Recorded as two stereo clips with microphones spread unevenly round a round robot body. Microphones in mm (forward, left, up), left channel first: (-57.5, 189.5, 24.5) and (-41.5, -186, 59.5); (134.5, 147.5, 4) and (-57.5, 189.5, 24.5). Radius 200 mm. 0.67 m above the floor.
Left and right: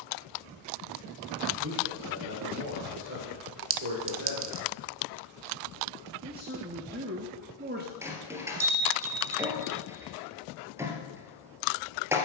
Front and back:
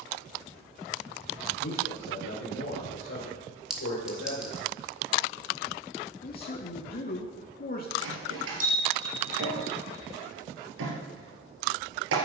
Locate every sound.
1.6 s a man speaking: 30° right, 2.5 m
3.7 s a clink: 95° right, 0.6 m
6.2 s a man speaking: 25° right, 0.9 m
8.0 s a bell: 170° right, 2.5 m